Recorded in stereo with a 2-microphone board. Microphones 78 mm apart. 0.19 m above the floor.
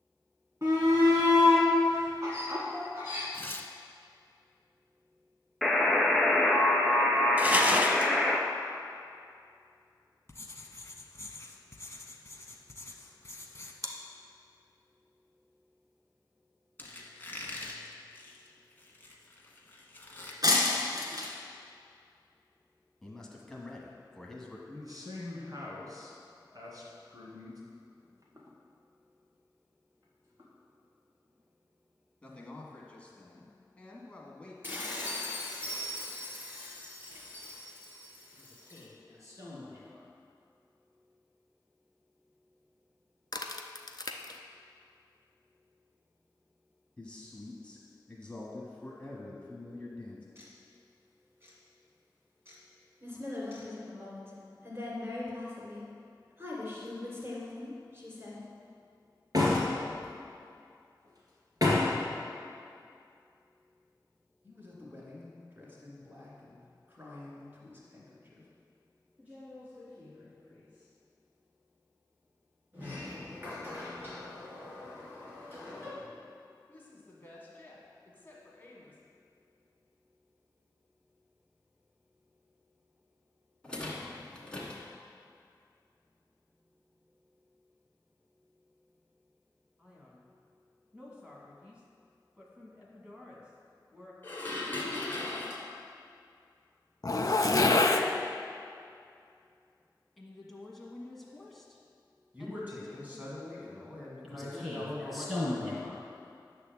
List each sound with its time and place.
0.6 s a shout: 40° right (ahead or behind), 1.4 m; by 3.2 s 30° right (ahead or behind), 1.8 m
3.3 s tearing paper: 25° left (ahead or behind), 0.5 m
5.6 s a buzzer: 5° right (ahead or behind), 0.8 m
7.4 s crumpling: 20° right (ahead or behind), 0.6 m
10.3 s writing: 40° left (ahead or behind), 0.7 m
13.8 s chewing: 45° right (ahead or behind), 0.8 m
16.8 s a squeak: 25° left (ahead or behind), 1.1 m
20.4 s breaking glass: 55° right (ahead or behind), 1.5 m
23.0 s a man speaking: 5° left (ahead or behind), 1.1 m
24.7 s a man speaking: 50° right (ahead or behind), 1.9 m
28.0 s footsteps: 45° right (ahead or behind), 1.9 m; by 32.4 s 35° right (ahead or behind), 5.5 m
32.2 s a man speaking: 15° left (ahead or behind), 1.4 m
34.6 s dishes clattering: 30° right (ahead or behind), 2.5 m
38.3 s a man speaking: 40° right (ahead or behind), 3 m
43.3 s a crack: 65° left (ahead or behind), 0.6 m
47.0 s a man speaking: 15° left (ahead or behind), 1.0 m
50.4 s ticking: 30° right (ahead or behind), 2 m
53.0 s a woman speaking: 30° right (ahead or behind), 2.5 m
59.3 s a door slam: 55° right (ahead or behind), 2 m
64.4 s a man speaking: 25° right (ahead or behind), 2.5 m
69.2 s a woman speaking: 20° right (ahead or behind), 2.5 m
72.7 s a sliding door: 25° right (ahead or behind), 3 m
76.7 s a woman speaking: 25° left (ahead or behind), 1.7 m
83.6 s a rattle: 10° left (ahead or behind), 1.5 m
89.8 s a man speaking: 15° right (ahead or behind), 1.7 m
94.2 s dishes clattering: 25° left (ahead or behind), 1.7 m
97.0 s a zipper: 55° left (ahead or behind), 0.5 m
100.2 s a woman speaking: centre (ahead or behind), 1.4 m
102.3 s a man speaking: 20° right (ahead or behind), 2.0 m
104.2 s a man speaking: 5° right (ahead or behind), 2 m